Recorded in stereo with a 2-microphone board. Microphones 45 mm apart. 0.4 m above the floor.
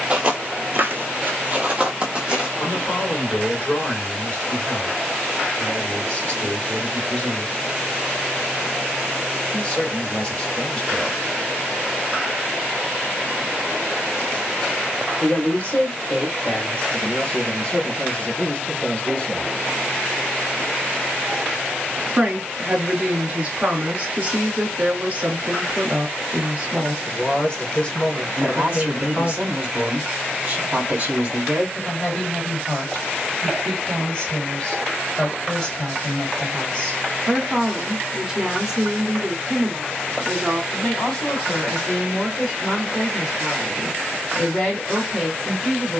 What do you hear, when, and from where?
0.1 s footsteps: 30° right (ahead or behind), 0.7 m; by 2.5 s 20° right (ahead or behind), 1.1 m
2.6 s a man speaking: 15° left (ahead or behind), 1.9 m
9.5 s a man speaking: 15° left (ahead or behind), 1.6 m
15.2 s a woman speaking: 40° left (ahead or behind), 1.0 m
16.9 s a man speaking: 25° left (ahead or behind), 0.9 m
22.2 s a woman speaking: 35° right (ahead or behind), 1.5 m
27.1 s a man speaking: 25° left (ahead or behind), 0.9 m
28.4 s a man speaking: 40° right (ahead or behind), 1.0 m
31.8 s a woman speaking: 20° left (ahead or behind), 1.9 m
37.3 s a woman speaking: 15° right (ahead or behind), 0.8 m
40.7 s a woman speaking: 15° left (ahead or behind), 1.6 m